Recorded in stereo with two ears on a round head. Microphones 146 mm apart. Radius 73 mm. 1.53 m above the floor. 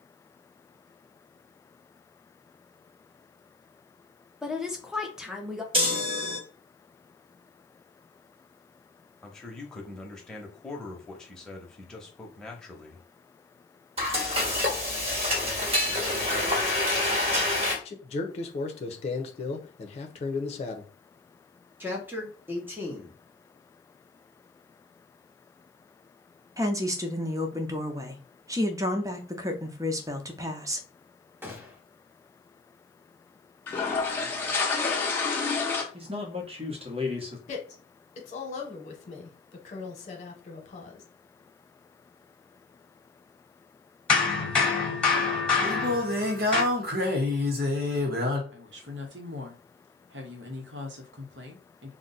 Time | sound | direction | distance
4.4 | a woman speaking | 5° right (ahead or behind) | 0.7 m
5.7 | a chime | 35° right (ahead or behind) | 1.0 m
9.2 | a man speaking | 5° left (ahead or behind) | 0.8 m
14.0 | frying | 35° right (ahead or behind) | 1.2 m
17.9 | a man speaking | 40° left (ahead or behind) | 0.6 m
21.8 | a man speaking | 15° right (ahead or behind) | 0.9 m
26.6 | a woman speaking | 20° right (ahead or behind) | 0.5 m
31.4 | a gunshot | 15° right (ahead or behind) | 0.6 m
33.7 | a toilet flushing | 15° left (ahead or behind) | 0.7 m
35.9 | a man speaking | 40° right (ahead or behind) | 1.0 m
37.5 | a woman speaking | 45° left (ahead or behind) | 0.9 m
44.1 | hammering | 5° left (ahead or behind) | 1.7 m
45.6 | singing | 65° right (ahead or behind) | 0.8 m
48.5 | a woman speaking | 80° right | 0.8 m